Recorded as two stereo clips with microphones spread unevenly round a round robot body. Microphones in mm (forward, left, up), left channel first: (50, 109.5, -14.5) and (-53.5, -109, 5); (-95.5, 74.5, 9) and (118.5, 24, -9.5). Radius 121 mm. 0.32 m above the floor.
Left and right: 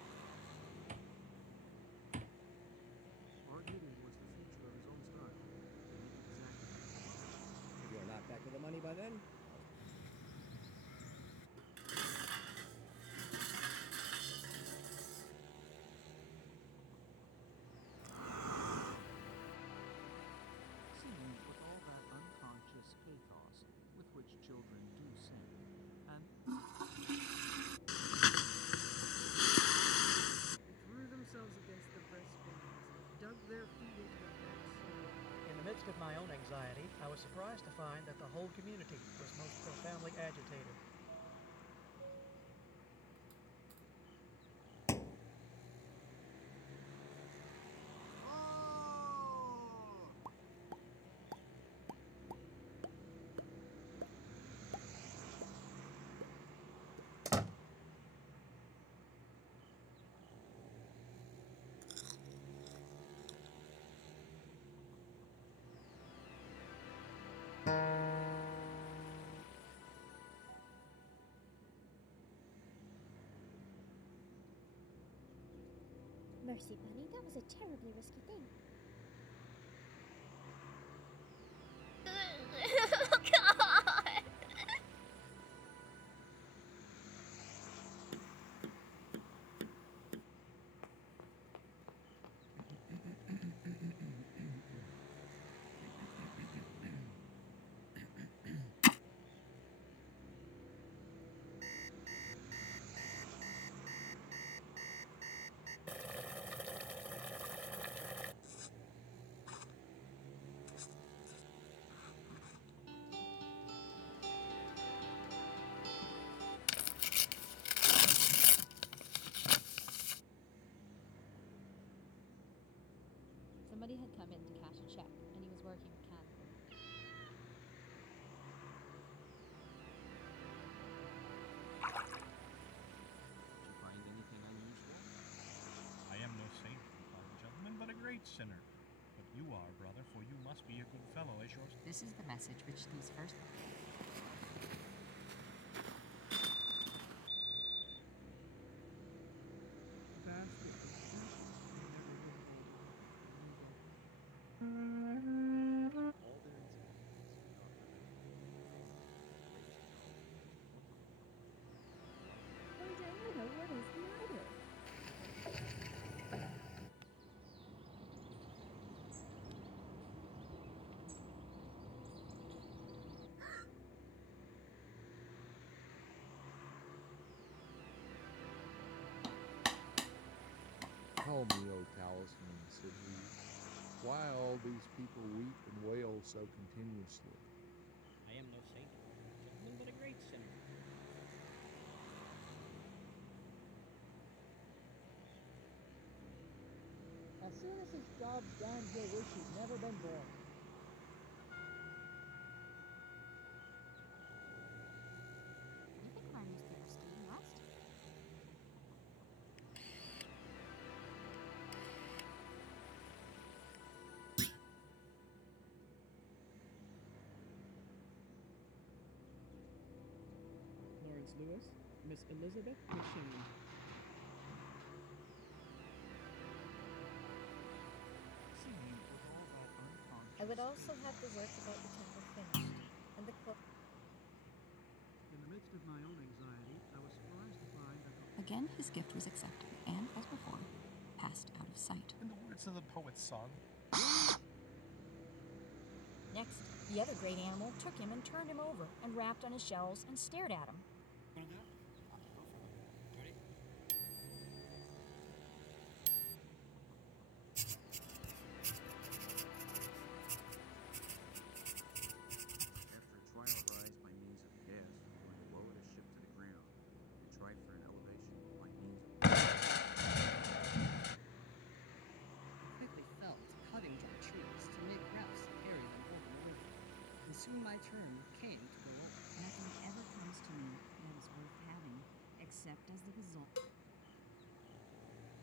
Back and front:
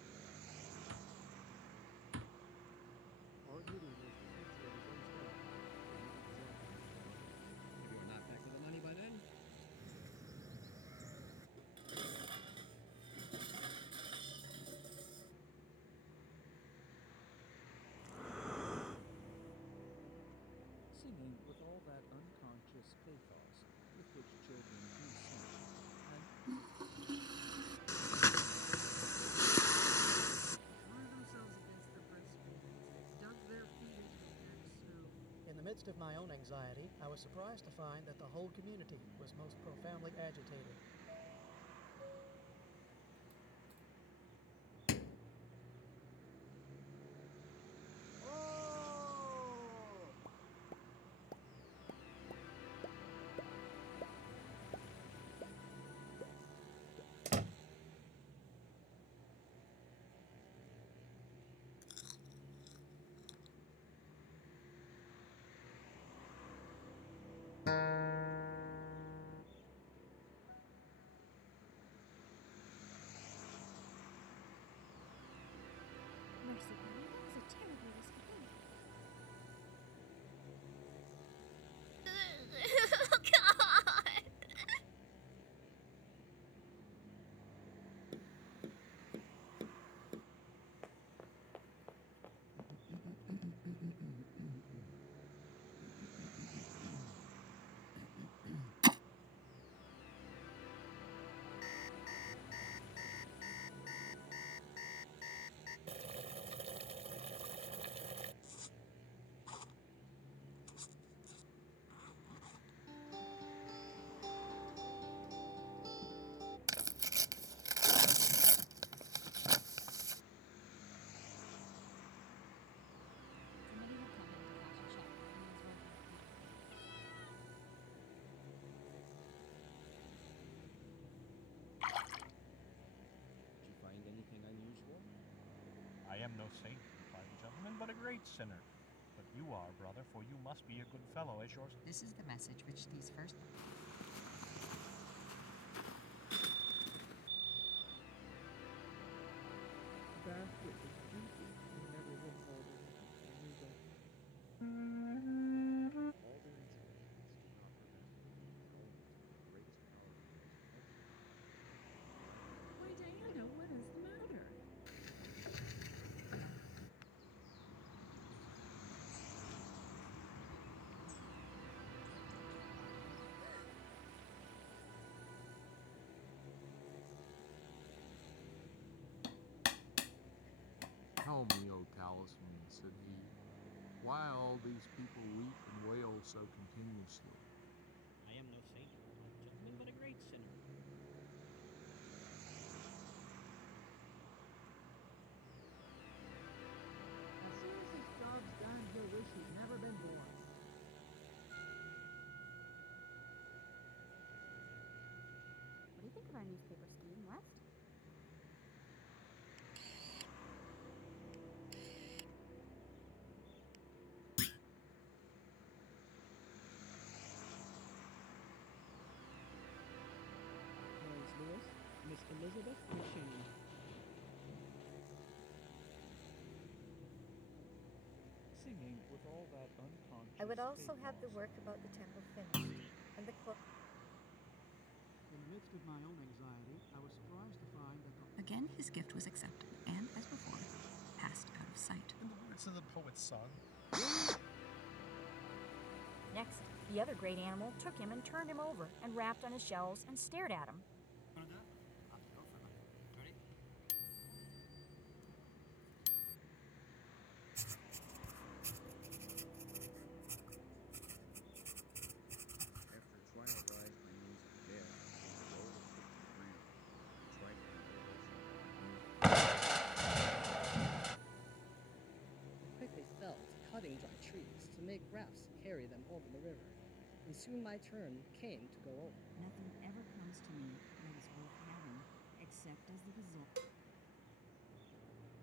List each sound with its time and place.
0.9 s an alarm clock: 55° right
3.5 s a man speaking: 85° right
7.8 s a man speaking: 165° left
9.7 s a bird: 60° left
11.6 s dishes clattering: 85° right
18.0 s breathing: 100° right
20.9 s a man speaking: 140° right
26.5 s a toilet flushing: 85° right
27.9 s breathing: 90° left
30.7 s a woman speaking: 30° right
35.5 s a man speaking: 30° right
41.1 s a chime: 80° right
44.9 s a thud: 145° left
48.2 s a shout: 90° right
50.2 s a pop: 130° right
57.2 s a door slam: 40° right
61.8 s chewing: 145° right
67.7 s a guitar: 125° left
70.5 s a piano: 150° right
76.4 s a woman speaking: 45° right
82.1 s crying: 25° right
88.1 s tapping: 85° right
90.8 s running footsteps: 80° left; by 93.5 s 90° left
92.6 s a cough: 85° right
98.8 s hammering: 55° left
101.6 s an alarm clock: 175° right
105.9 s boiling: 30° right
108.4 s a zipper: 100° left
112.9 s a guitar: 90° right
116.7 s tearing paper: 60° left
123.7 s a woman speaking: 30° right
126.7 s a cat meowing: 145° right
131.8 s a splash: 145° left
133.5 s a man speaking: 135° right
136.0 s a man speaking: 90° left
141.8 s a man speaking: 160° left
143.5 s footsteps: 175° right; by 147.3 s 140° right
146.3 s a fire alarm: 20° right
150.2 s a woman speaking: 110° right
154.6 s a flute: 150° right
156.2 s a man speaking: 65° right
162.8 s a woman speaking: 165° left
164.9 s a sliding door: 150° left
167.0 s a bird: straight behind
173.4 s breathing: 85° right
179.2 s hammering: 155° left
181.2 s a man speaking: 170° right
188.2 s a man speaking: 160° right
197.4 s a woman speaking: 50° right
201.4 s a trumpet: 20° left
206.0 s a woman speaking: 95° right
209.6 s a camera shutter: 20° right
214.4 s a clunk: 175° left
221.0 s a woman speaking: 70° right
222.9 s crushing: 125° right
228.5 s a man speaking: 105° right
230.4 s a woman speaking: 50° left
232.5 s a clunk: 70° left
235.3 s a man speaking: 105° left
238.4 s a woman speaking: straight ahead
242.2 s a man speaking: 145° left
243.9 s a drill: 100° right
246.3 s a woman speaking: 50° left
251.4 s a bicycle bell: 175° right
257.6 s writing: 75° right
262.9 s a man speaking: 145° right
269.2 s crushing: 75° left
272.6 s a man speaking: 105° right
279.4 s a woman speaking: 70° right
283.6 s a cowbell: 25° left